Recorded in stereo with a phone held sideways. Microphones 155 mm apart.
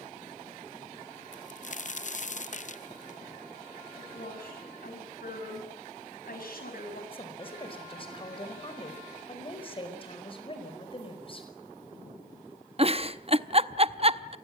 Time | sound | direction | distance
1.3 | a crack | 55° left (ahead or behind) | 0.5 m
3.9 | a woman speaking | 75° left (ahead or behind) | 7.5 m
7.1 | a woman speaking | 35° left (ahead or behind) | 5 m
12.8 | a giggle | 40° right (ahead or behind) | 0.6 m